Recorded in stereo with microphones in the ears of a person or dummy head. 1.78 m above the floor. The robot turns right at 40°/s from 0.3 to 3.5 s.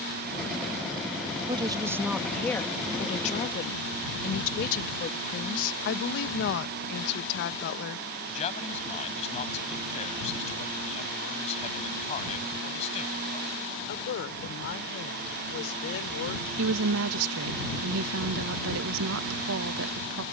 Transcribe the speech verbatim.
But it was not a hare, but a dragon, and it waited for the prince. I believe not, answered Tad Butler. The Japanese mind does not split hairs as to whether the emperor is heavily incarnate or distinctly incarnate. A bird in my hand was then working. He was a magistrate, and he found out that it was not the ball that would puff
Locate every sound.
1.5 s a woman speaking: 30° right; by 5.7 s 50° left
5.8 s a woman speaking: 65° left (ahead or behind)
8.3 s a man speaking: 35° left (ahead or behind)
13.9 s a woman speaking: 65° left (ahead or behind)
16.6 s a woman speaking: 75° right (ahead or behind)